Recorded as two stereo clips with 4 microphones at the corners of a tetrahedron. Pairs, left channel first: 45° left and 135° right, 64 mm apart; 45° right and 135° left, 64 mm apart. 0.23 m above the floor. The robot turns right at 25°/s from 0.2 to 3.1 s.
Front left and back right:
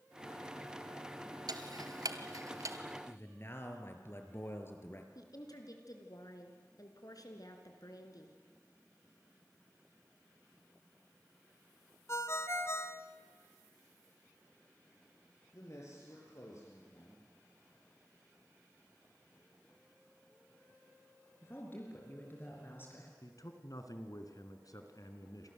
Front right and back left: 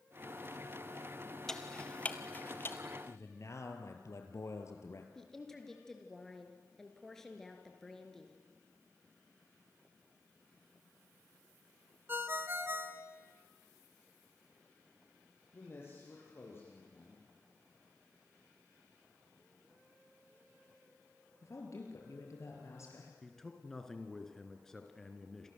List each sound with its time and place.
1.5 s ticking: 130° right, 1.5 m; by 2.8 s 95° right, 1.5 m
3.1 s a man speaking: 10° right, 3.5 m
5.2 s a woman speaking: 35° left, 3.5 m
12.1 s a ringtone: 85° left, 1.5 m
15.5 s a man speaking: 5° left, 6 m
21.4 s a woman speaking: 10° right, 5 m
23.2 s a man speaking: 35° left, 3 m